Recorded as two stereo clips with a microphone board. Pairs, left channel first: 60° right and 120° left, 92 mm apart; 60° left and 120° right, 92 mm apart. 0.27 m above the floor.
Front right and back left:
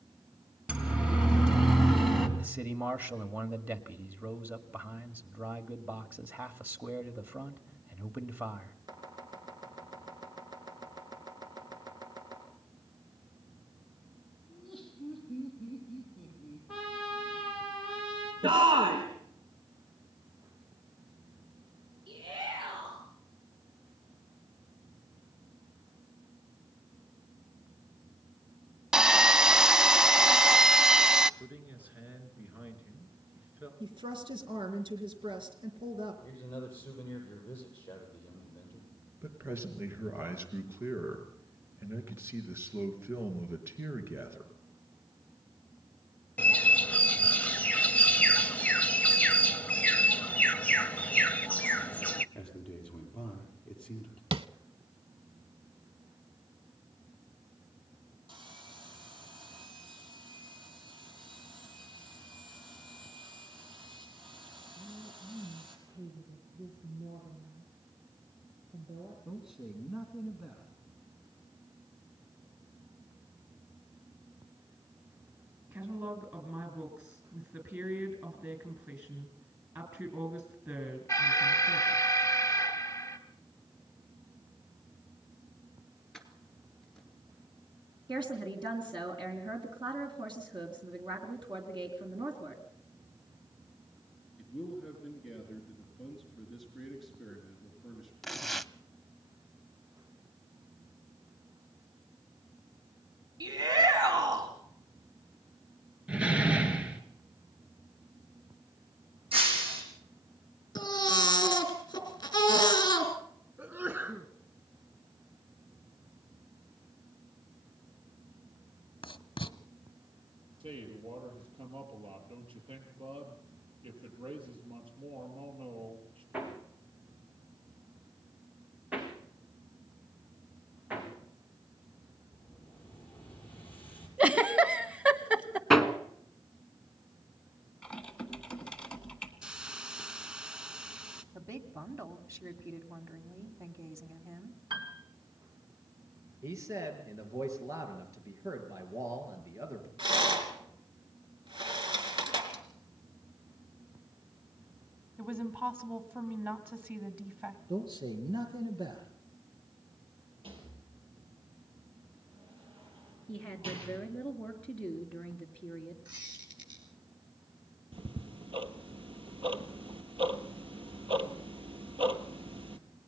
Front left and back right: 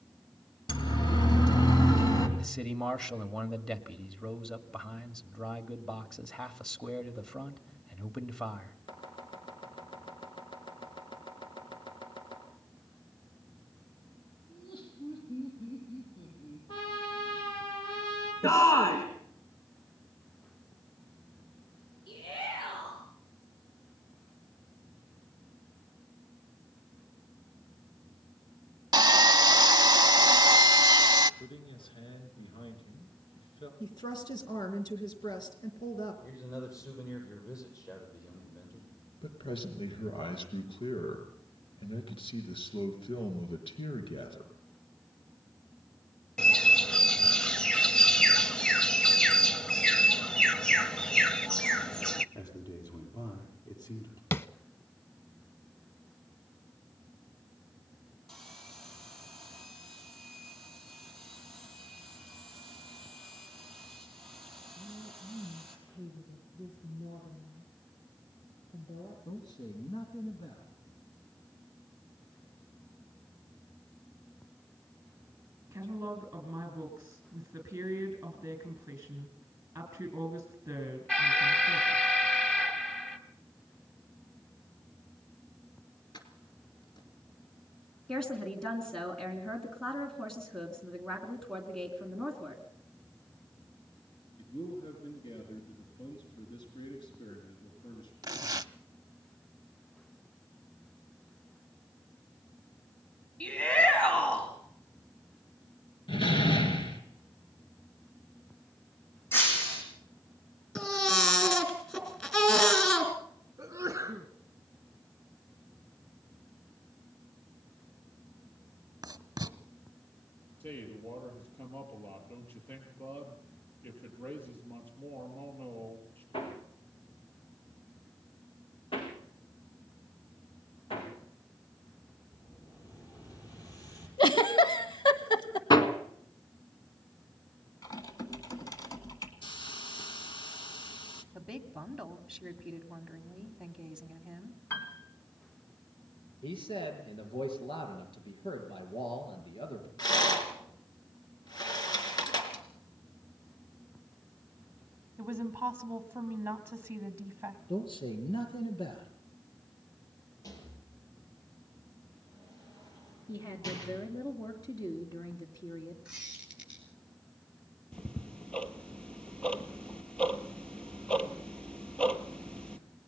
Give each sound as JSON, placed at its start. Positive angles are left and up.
{"t": 0.7, "sound": "a siren", "azimuth_deg": 45, "distance_m": 4.0}
{"t": 2.4, "sound": "a man speaking", "azimuth_deg": 130, "distance_m": 1.4}
{"t": 8.9, "sound": "chopping", "azimuth_deg": 80, "distance_m": 4.5}
{"t": 14.5, "sound": "laughter", "azimuth_deg": 30, "distance_m": 8.0}
{"t": 16.7, "sound": "a trumpet", "azimuth_deg": 35, "distance_m": 9.5}
{"t": 18.4, "sound": "a shout", "azimuth_deg": 110, "distance_m": 2.5}
{"t": 22.1, "sound": "a shout", "azimuth_deg": 90, "distance_m": 7.5}
{"t": 28.9, "sound": "sawing", "azimuth_deg": -160, "distance_m": 0.5}
{"t": 31.4, "sound": "a man speaking", "azimuth_deg": 50, "distance_m": 4.0}
{"t": 33.8, "sound": "a woman speaking", "azimuth_deg": 95, "distance_m": 4.0}
{"t": 36.2, "sound": "a man speaking", "azimuth_deg": 5, "distance_m": 9.5}
{"t": 39.2, "sound": "a man speaking", "azimuth_deg": 55, "distance_m": 4.5}
{"t": 46.4, "sound": "a bird", "azimuth_deg": -10, "distance_m": 0.6}
{"t": 52.4, "sound": "a man speaking", "azimuth_deg": 20, "distance_m": 7.0}
{"t": 54.3, "sound": "tapping", "azimuth_deg": 120, "distance_m": 0.6}
{"t": 58.3, "sound": "sawing", "azimuth_deg": 145, "distance_m": 5.5}
{"t": 64.8, "sound": "a woman speaking", "azimuth_deg": 85, "distance_m": 5.0}
{"t": 69.2, "sound": "a man speaking", "azimuth_deg": 35, "distance_m": 2.5}
{"t": 75.7, "sound": "a woman speaking", "azimuth_deg": 170, "distance_m": 3.5}
{"t": 81.1, "sound": "an alarm", "azimuth_deg": -15, "distance_m": 2.5}
{"t": 86.1, "sound": "keys jangling", "azimuth_deg": 25, "distance_m": 2.5}
{"t": 88.1, "sound": "a woman speaking", "azimuth_deg": 140, "distance_m": 3.0}
{"t": 94.4, "sound": "a man speaking", "azimuth_deg": 30, "distance_m": 4.5}
{"t": 98.2, "sound": "tearing paper", "azimuth_deg": -145, "distance_m": 0.6}
{"t": 103.4, "sound": "a shout", "azimuth_deg": 130, "distance_m": 2.0}
{"t": 106.1, "sound": "a door slam", "azimuth_deg": 45, "distance_m": 2.5}
{"t": 109.3, "sound": "breaking glass", "azimuth_deg": 125, "distance_m": 7.5}
{"t": 110.8, "sound": "a baby crying", "azimuth_deg": -20, "distance_m": 3.0}
{"t": 113.6, "sound": "a sneeze", "azimuth_deg": -175, "distance_m": 2.5}
{"t": 119.0, "sound": "writing", "azimuth_deg": -75, "distance_m": 0.8}
{"t": 120.6, "sound": "a man speaking", "azimuth_deg": 125, "distance_m": 6.5}
{"t": 126.3, "sound": "hammering", "azimuth_deg": 45, "distance_m": 5.5}
{"t": 132.3, "sound": "an explosion", "azimuth_deg": 10, "distance_m": 6.5}
{"t": 134.2, "sound": "a giggle", "azimuth_deg": 45, "distance_m": 0.9}
{"t": 135.7, "sound": "hammering", "azimuth_deg": 25, "distance_m": 1.6}
{"t": 137.8, "sound": "typing on a keyboard", "azimuth_deg": 20, "distance_m": 1.6}
{"t": 139.4, "sound": "a hiss", "azimuth_deg": 40, "distance_m": 1.1}
{"t": 141.3, "sound": "a woman speaking", "azimuth_deg": 160, "distance_m": 1.9}
{"t": 144.7, "sound": "a piano", "azimuth_deg": 115, "distance_m": 2.5}
{"t": 146.4, "sound": "a man speaking", "azimuth_deg": 65, "distance_m": 5.0}
{"t": 150.0, "sound": "a rattle", "azimuth_deg": 100, "distance_m": 3.5}
{"t": 155.2, "sound": "a woman speaking", "azimuth_deg": -175, "distance_m": 2.0}
{"t": 157.7, "sound": "a man speaking", "azimuth_deg": 85, "distance_m": 4.0}
{"t": 160.4, "sound": "a rattle", "azimuth_deg": 105, "distance_m": 6.5}
{"t": 163.3, "sound": "a woman speaking", "azimuth_deg": 15, "distance_m": 3.5}
{"t": 166.1, "sound": "a squeak", "azimuth_deg": 160, "distance_m": 7.5}
{"t": 167.9, "sound": "ticking", "azimuth_deg": 140, "distance_m": 1.5}